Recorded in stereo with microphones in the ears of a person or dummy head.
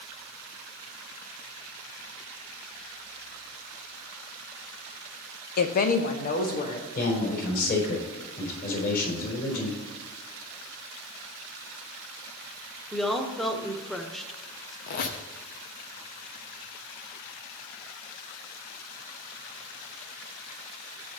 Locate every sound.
5.6 s a woman speaking: 55° left (ahead or behind), 0.6 m; by 6.8 s 45° left (ahead or behind), 1.7 m
7.0 s a man speaking: 50° left (ahead or behind), 3.5 m
12.9 s a woman speaking: centre (ahead or behind), 0.8 m
14.9 s a squeak: 45° left (ahead or behind), 0.7 m